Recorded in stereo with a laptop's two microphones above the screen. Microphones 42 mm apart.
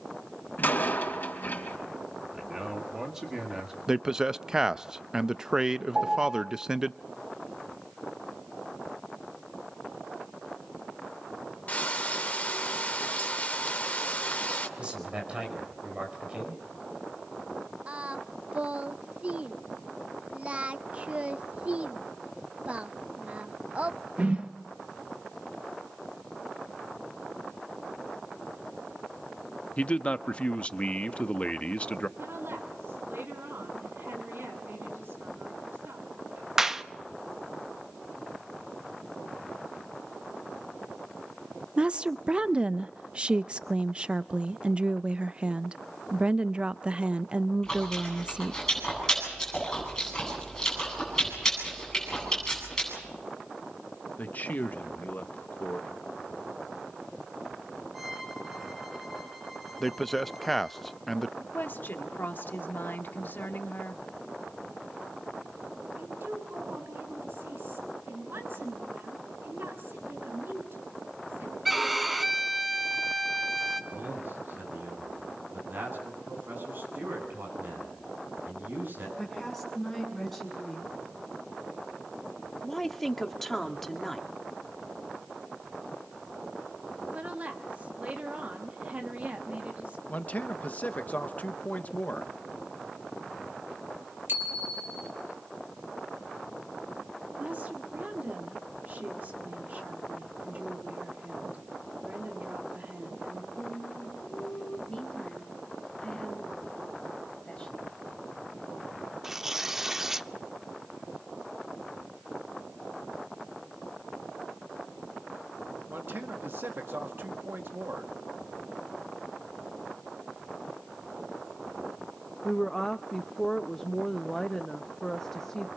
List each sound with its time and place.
0.6 s a door slam: 55° left (ahead or behind), 4 m
2.3 s a man speaking: 15° right (ahead or behind), 1.7 m
3.9 s a man speaking: 15° right (ahead or behind), 0.6 m
5.9 s a piano: 30° right (ahead or behind), 3 m
11.7 s frying: 40° left (ahead or behind), 2 m
14.8 s a man speaking: 25° right (ahead or behind), 5 m
17.9 s singing: 30° right (ahead or behind), 0.6 m
24.2 s a whoosh: 30° right (ahead or behind), 0.9 m
29.8 s a man speaking: 30° left (ahead or behind), 0.9 m
32.2 s a woman speaking: 80° right, 7 m
36.6 s a clap: 10° right (ahead or behind), 0.9 m
41.8 s a woman speaking: 25° right (ahead or behind), 0.5 m
47.6 s chewing: 10° left (ahead or behind), 9 m
54.2 s a man speaking: 45° left (ahead or behind), 1.2 m
57.9 s a violin: 5° right (ahead or behind), 6.5 m
59.8 s a man speaking: 5° left (ahead or behind), 0.5 m
61.4 s a woman speaking: 60° left (ahead or behind), 2.5 m
66.0 s a woman speaking: 70° right (ahead or behind), 6.5 m
71.7 s a violin: centre (ahead or behind), 1.2 m
73.9 s a man speaking: 60° right (ahead or behind), 9 m
79.2 s a woman speaking: 5° left (ahead or behind), 7 m
82.6 s a woman speaking: 5° left (ahead or behind), 2 m
87.1 s a woman speaking: 40° right (ahead or behind), 1.6 m
90.1 s a man speaking: 40° left (ahead or behind), 0.9 m
94.3 s a bicycle bell: 60° right (ahead or behind), 2.5 m
97.4 s a woman speaking: 45° right (ahead or behind), 2 m
103.6 s singing: 35° left (ahead or behind), 2 m
104.9 s a woman speaking: 20° left (ahead or behind), 5 m
109.2 s tearing paper: 10° right (ahead or behind), 0.7 m
115.9 s a man speaking: 65° right (ahead or behind), 1.9 m
122.4 s a woman speaking: 15° left (ahead or behind), 0.5 m